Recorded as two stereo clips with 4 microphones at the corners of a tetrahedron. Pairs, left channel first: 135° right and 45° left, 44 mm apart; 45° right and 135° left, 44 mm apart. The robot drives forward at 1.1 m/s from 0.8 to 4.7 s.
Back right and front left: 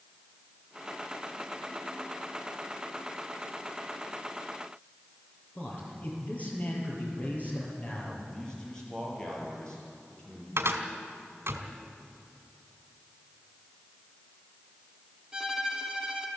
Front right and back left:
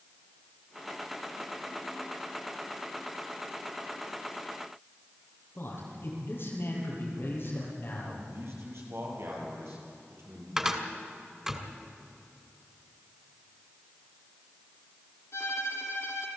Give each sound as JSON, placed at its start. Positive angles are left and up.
{"t": 5.5, "sound": "a man speaking", "azimuth_deg": -80, "distance_m": 7.0}
{"t": 8.3, "sound": "a man speaking", "azimuth_deg": 150, "distance_m": 7.5}
{"t": 10.6, "sound": "a cupboard door", "azimuth_deg": 60, "distance_m": 2.5}
{"t": 15.3, "sound": "a violin", "azimuth_deg": -35, "distance_m": 3.0}